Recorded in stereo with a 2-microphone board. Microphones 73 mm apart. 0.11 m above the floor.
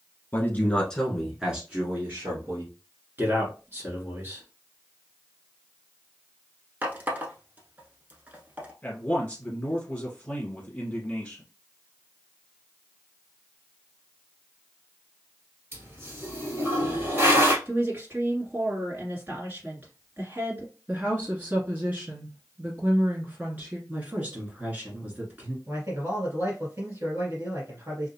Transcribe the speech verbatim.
Why did you not tell me? Asked Julia sharply. Get out, said a voice. At once the north was aflame with indignation. To his extreme horror and astonishment, the head... The house of supposition, the glimmering frontier... My first impression was that the... Con- when I think of all the delightful things you are going to do, I can hardly...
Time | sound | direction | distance
0.3 | a man speaking | 30° left (ahead or behind) | 1.3 m
3.2 | a man speaking | 30° right (ahead or behind) | 1.4 m
6.8 | a running tap | 25° right (ahead or behind) | 0.8 m
8.8 | a man speaking | 15° left (ahead or behind) | 1.8 m
15.7 | a toilet flushing | 35° right (ahead or behind) | 2.0 m
17.6 | a woman speaking | 30° right (ahead or behind) | 1.9 m
20.9 | a woman speaking | 25° right (ahead or behind) | 1.1 m
23.9 | a woman speaking | 20° right (ahead or behind) | 1.2 m
25.7 | a man speaking | 40° right (ahead or behind) | 2 m